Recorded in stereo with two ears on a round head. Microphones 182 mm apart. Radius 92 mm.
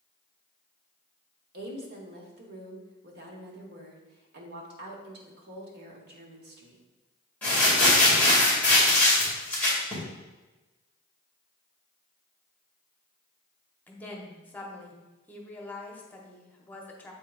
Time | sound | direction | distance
1.5 | a woman speaking | 55° right (ahead or behind) | 1.4 m
7.4 | crumpling | 5° left (ahead or behind) | 2.5 m
13.9 | a woman speaking | 10° left (ahead or behind) | 1.1 m